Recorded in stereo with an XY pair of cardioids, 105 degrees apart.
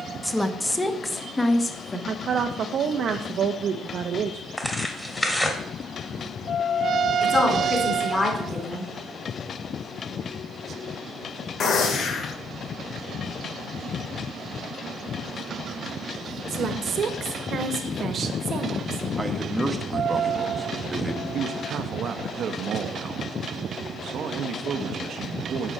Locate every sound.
0.2 s a woman speaking: 5° left, 0.9 m; by 2.0 s 25° left, 1.8 m
2.1 s a woman speaking: 55° right, 0.8 m
4.6 s tearing paper: 5° left, 1.9 m
7.2 s a woman speaking: 25° left, 3 m
11.6 s a gunshot: 65° left, 1.8 m
16.5 s a woman speaking: 50° right, 1.4 m
19.2 s a man speaking: 10° right, 1.3 m
21.3 s a man speaking: 60° right, 1.0 m